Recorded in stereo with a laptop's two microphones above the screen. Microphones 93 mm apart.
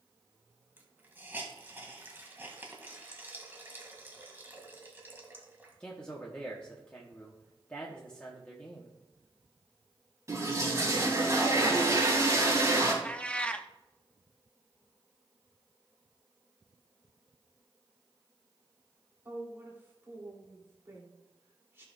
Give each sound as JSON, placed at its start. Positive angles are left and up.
{"t": 0.8, "sound": "a hiss", "side_deg": -20, "distance_m": 2.0}
{"t": 5.8, "sound": "a man speaking", "side_deg": 10, "distance_m": 1.0}
{"t": 10.3, "sound": "a toilet flushing", "side_deg": -35, "distance_m": 2.5}
{"t": 13.0, "sound": "a cat meowing", "side_deg": 10, "distance_m": 0.5}
{"t": 19.2, "sound": "a woman speaking", "side_deg": -25, "distance_m": 3.0}